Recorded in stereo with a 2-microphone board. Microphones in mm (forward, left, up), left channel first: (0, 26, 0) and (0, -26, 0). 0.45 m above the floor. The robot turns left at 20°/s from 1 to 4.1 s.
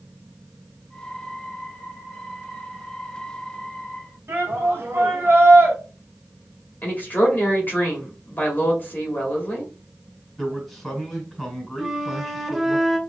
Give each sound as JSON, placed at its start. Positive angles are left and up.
{"t": 4.3, "sound": "a shout", "side_deg": -55, "distance_m": 2.0}
{"t": 6.8, "sound": "a woman speaking", "side_deg": 35, "distance_m": 2.0}
{"t": 10.4, "sound": "a man speaking", "side_deg": 5, "distance_m": 2.5}
{"t": 11.8, "sound": "a flute", "side_deg": 0, "distance_m": 0.9}